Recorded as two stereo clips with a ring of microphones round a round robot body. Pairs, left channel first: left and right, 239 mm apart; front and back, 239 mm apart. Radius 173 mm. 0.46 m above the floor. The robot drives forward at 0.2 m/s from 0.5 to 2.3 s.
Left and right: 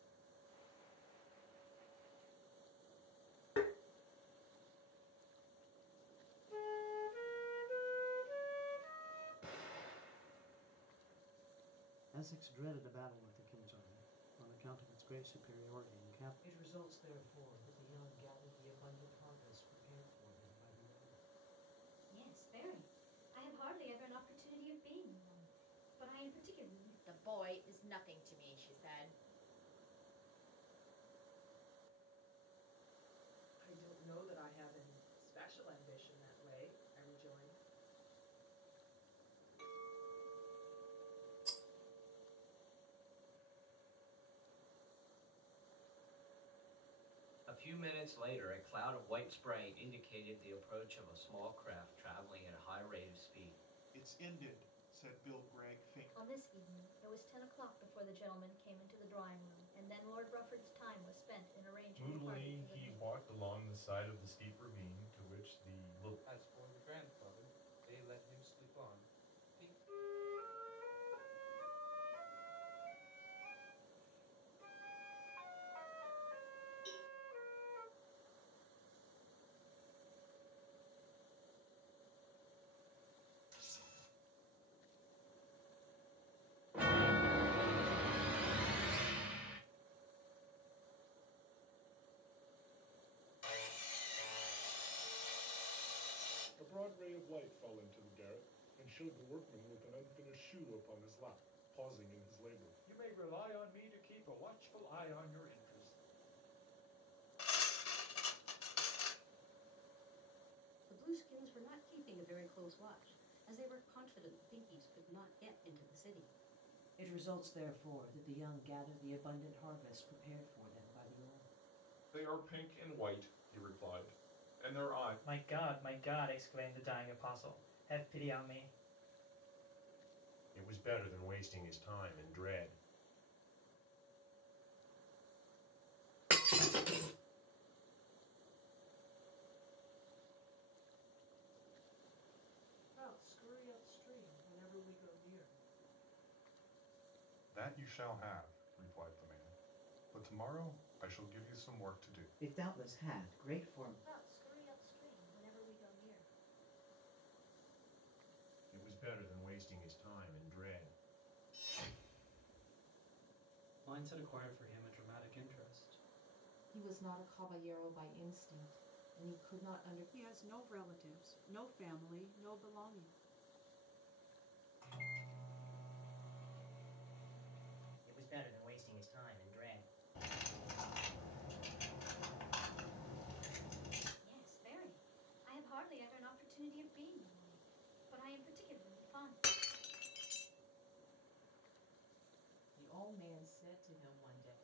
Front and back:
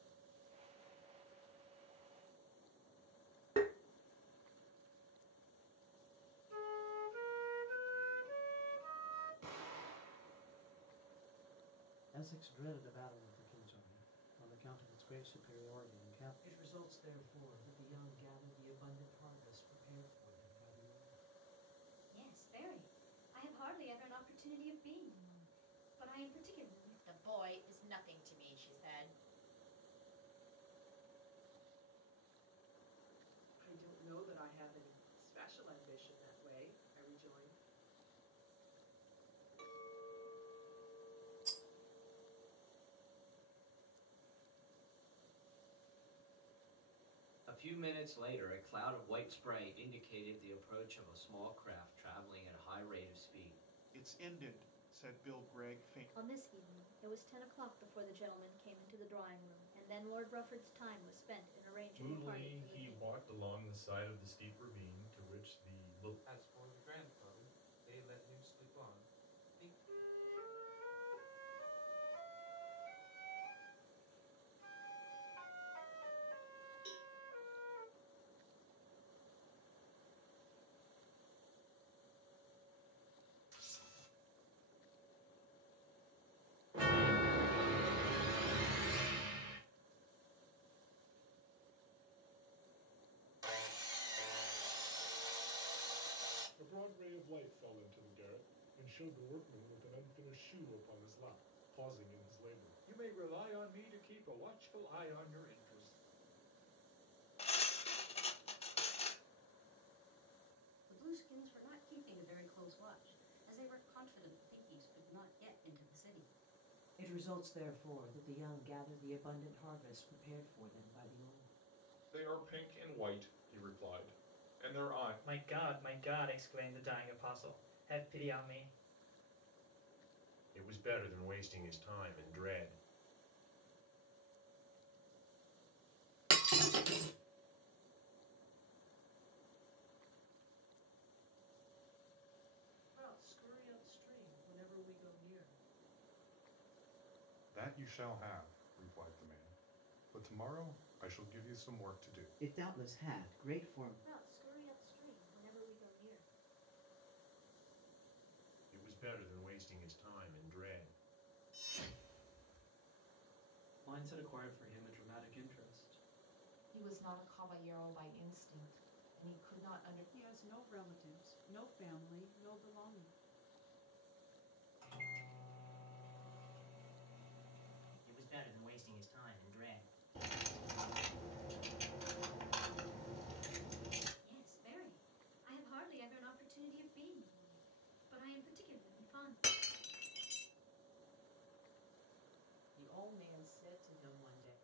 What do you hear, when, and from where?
3.6 s tapping: 115° left, 0.8 m
6.5 s a flute: 170° left, 0.9 m
9.4 s an explosion: straight behind, 1.4 m
12.1 s a man speaking: 35° right, 0.7 m
16.4 s a woman speaking: 150° left, 2.5 m
22.1 s a woman speaking: 150° right, 2 m
27.1 s a woman speaking: straight behind, 2.0 m
33.6 s a woman speaking: 160° left, 2 m
39.6 s a clink: 170° left, 1.2 m
41.5 s a rattle: 170° left, 0.7 m
47.5 s a man speaking: straight behind, 2.5 m
53.9 s a man speaking: 95° left, 0.9 m
56.1 s a woman speaking: 145° left, 0.8 m
62.0 s a man speaking: 160° left, 2 m
66.3 s a man speaking: 155° right, 1.9 m
69.9 s a flute: 175° right, 1.6 m
76.8 s a cowbell: 135° left, 1.9 m
83.5 s a camera shutter: 155° right, 1.9 m
86.7 s a chime: 175° right, 1.5 m
93.4 s sawing: 105° left, 0.9 m
96.6 s a man speaking: 175° left, 1.3 m
102.9 s a man speaking: 145° left, 1.5 m
107.4 s cutlery clinking: 65° left, 0.5 m
110.9 s a woman speaking: 175° left, 2.5 m
117.0 s a woman speaking: 110° right, 0.9 m
122.1 s a man speaking: 150° left, 1.7 m
125.2 s a man speaking: 145° left, 1.7 m
130.6 s a man speaking: 150° left, 1.8 m
136.3 s breaking glass: 175° right, 0.9 m
142.9 s a woman speaking: 155° left, 2.5 m
147.5 s a man speaking: 130° left, 0.8 m
152.4 s a man speaking: 170° left, 0.8 m
154.0 s a woman speaking: 175° right, 2 m
158.7 s a man speaking: 135° left, 1.6 m
161.5 s a thud: 165° left, 2.5 m
163.8 s a man speaking: 130° right, 1.0 m
166.7 s a woman speaking: 160° right, 2.5 m
170.1 s a woman speaking: straight ahead, 0.7 m
174.8 s a microwave: 170° right, 2.0 m
178.1 s a man speaking: 165° right, 1.9 m
180.2 s cutlery clinking: 115° left, 1.1 m
184.2 s a woman speaking: 170° left, 2.5 m
189.4 s breaking glass: 65° left, 0.8 m
192.8 s a woman speaking: 155° left, 2.5 m